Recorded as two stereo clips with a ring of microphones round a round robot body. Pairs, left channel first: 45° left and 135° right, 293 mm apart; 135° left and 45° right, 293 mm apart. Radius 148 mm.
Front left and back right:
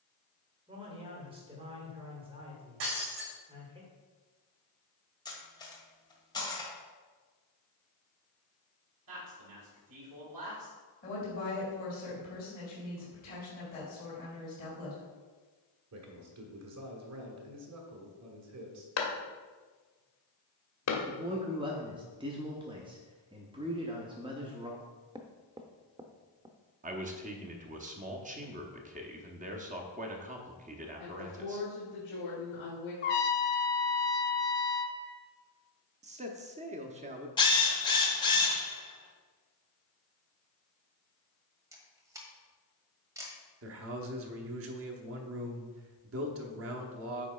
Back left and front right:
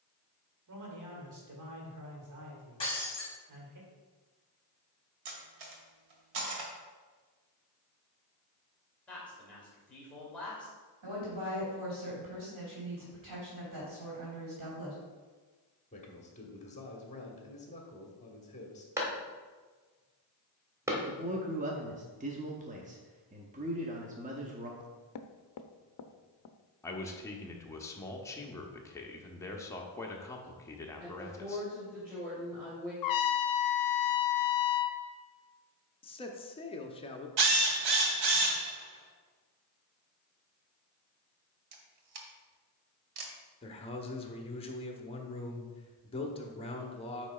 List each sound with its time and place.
0.7 s a man speaking: 65° right, 2 m
2.8 s breaking glass: 150° right, 3 m
5.2 s cutlery clinking: 35° right, 1.5 m
9.1 s a man speaking: 140° right, 2.5 m
11.0 s a woman speaking: 15° right, 3 m
15.9 s a man speaking: 160° right, 1.5 m
19.0 s a clap: 35° left, 1.5 m
21.1 s a man speaking: 80° right, 0.8 m
24.8 s knocking: 150° left, 0.5 m
26.8 s a man speaking: 155° right, 0.8 m
31.0 s a woman speaking: 40° left, 3 m
33.0 s a trumpet: 105° left, 0.5 m
36.0 s a man speaking: 175° right, 0.7 m
37.4 s a drill: 30° right, 1.3 m
41.7 s a camera shutter: 55° right, 1.1 m
43.6 s a man speaking: 160° right, 1.0 m